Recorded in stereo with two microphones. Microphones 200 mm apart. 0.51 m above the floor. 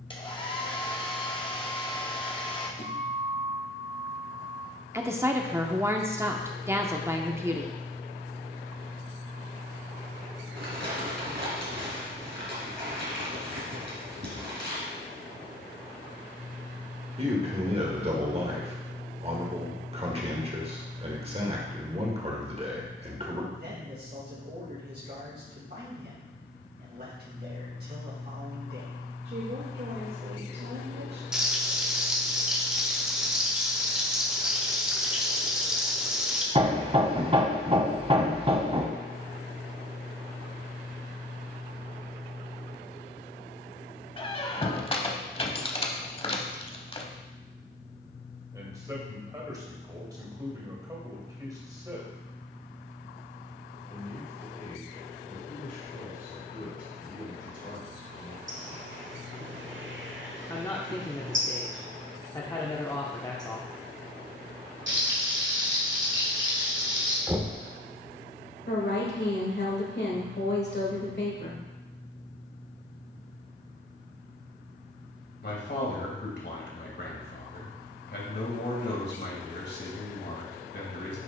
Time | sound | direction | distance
0.1 | a hair dryer | 25° left (ahead or behind) | 0.9 m
2.8 | a guitar | 60° left (ahead or behind) | 1.4 m
4.9 | a woman speaking | 15° right (ahead or behind) | 0.7 m
10.6 | crumpling | 60° right (ahead or behind) | 3.5 m
17.2 | a man speaking | 30° right (ahead or behind) | 1.6 m
23.5 | a man speaking | 55° right (ahead or behind) | 3 m
29.2 | a woman speaking | 55° right (ahead or behind) | 1.1 m
31.3 | frying | 5° right (ahead or behind) | 1.4 m
36.5 | hammering | 30° right (ahead or behind) | 0.7 m
44.2 | a squeak | 25° left (ahead or behind) | 0.7 m
48.5 | a man speaking | 20° right (ahead or behind) | 2.5 m
53.9 | a man speaking | 45° left (ahead or behind) | 3 m
58.5 | a bird | 65° right (ahead or behind) | 0.9 m
60.5 | a man speaking | 20° left (ahead or behind) | 0.8 m
64.9 | frying | 65° right (ahead or behind) | 1.8 m
67.3 | knocking | 15° right (ahead or behind) | 0.7 m
68.7 | a woman speaking | 55° left (ahead or behind) | 1.5 m
75.4 | a man speaking | 55° left (ahead or behind) | 2.0 m